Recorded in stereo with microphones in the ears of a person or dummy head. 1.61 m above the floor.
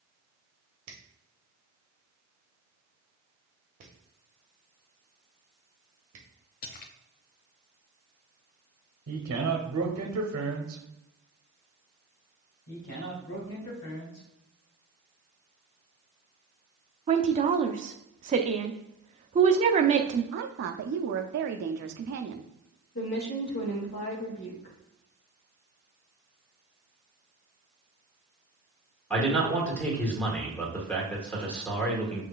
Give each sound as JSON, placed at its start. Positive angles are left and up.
{"t": 0.9, "sound": "a finger snap", "side_deg": -45, "distance_m": 1.0}
{"t": 6.6, "sound": "a splash", "side_deg": 45, "distance_m": 0.5}
{"t": 9.1, "sound": "a man speaking", "side_deg": -65, "distance_m": 0.9}
{"t": 12.7, "sound": "a man speaking", "side_deg": 75, "distance_m": 2.0}
{"t": 17.1, "sound": "a woman speaking", "side_deg": -30, "distance_m": 0.5}
{"t": 20.3, "sound": "a woman speaking", "side_deg": -55, "distance_m": 0.6}
{"t": 22.9, "sound": "a woman speaking", "side_deg": 50, "distance_m": 1.8}
{"t": 29.1, "sound": "a man speaking", "side_deg": 5, "distance_m": 1.3}